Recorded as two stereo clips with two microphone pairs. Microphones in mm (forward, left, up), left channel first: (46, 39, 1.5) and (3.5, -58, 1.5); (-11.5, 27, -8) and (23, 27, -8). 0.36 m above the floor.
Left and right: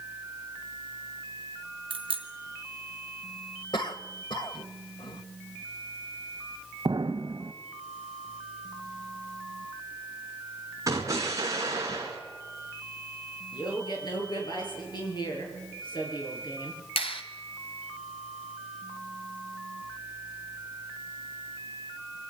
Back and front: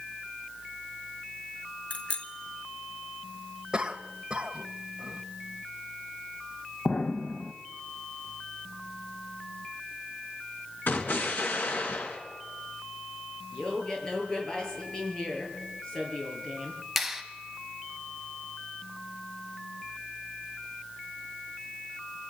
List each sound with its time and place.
1.9 s a bicycle bell: 145° right, 3 m
3.7 s a cough: 55° left, 1.8 m
6.8 s an explosion: 155° right, 1.3 m
10.9 s an explosion: 170° right, 4 m
13.5 s a man speaking: 110° left, 8.5 m
17.0 s a clap: 80° left, 1.9 m